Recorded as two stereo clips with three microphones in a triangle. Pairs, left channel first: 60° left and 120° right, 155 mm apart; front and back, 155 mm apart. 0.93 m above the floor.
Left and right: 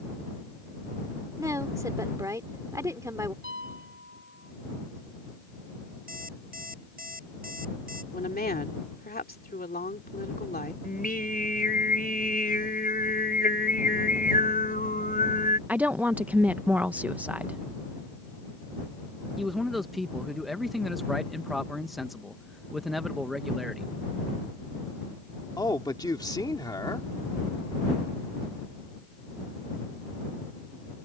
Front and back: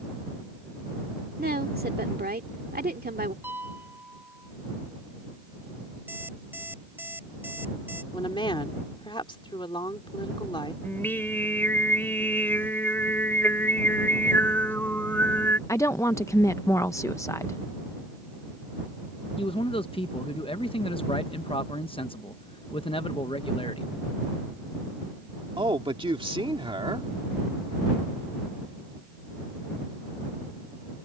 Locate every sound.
1.4 s a woman speaking: 170° left
3.4 s a piano: 100° right
6.1 s an alarm clock: 100° right
8.1 s a woman speaking: 60° left
10.8 s singing: 80° left
15.7 s a woman speaking: 50° right
19.4 s a man speaking: 30° right
25.6 s a man speaking: 125° left